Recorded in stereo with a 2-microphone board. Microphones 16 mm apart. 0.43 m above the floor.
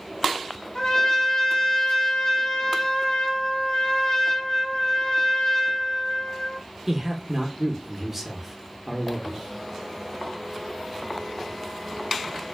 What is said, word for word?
He hath not root in himself, our Lord.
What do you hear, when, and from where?
0.8 s a trumpet: 40° left (ahead or behind), 0.9 m
6.9 s a man speaking: 15° right (ahead or behind), 0.7 m